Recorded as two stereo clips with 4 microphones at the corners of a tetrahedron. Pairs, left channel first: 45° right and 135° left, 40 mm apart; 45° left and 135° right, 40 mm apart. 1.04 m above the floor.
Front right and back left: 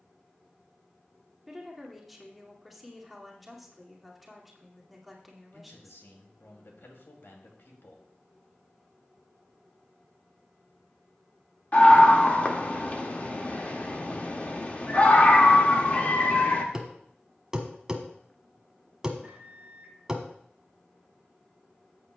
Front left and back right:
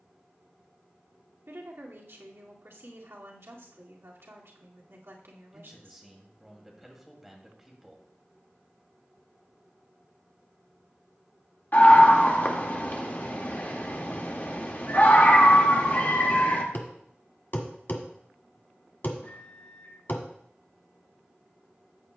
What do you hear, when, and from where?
1.5 s a woman speaking: 140° right, 2 m
5.5 s a man speaking: 50° right, 2.5 m
11.7 s a scream: 5° left, 1.9 m
16.7 s a thud: 65° left, 1.4 m
19.2 s a microwave: 70° left, 3.5 m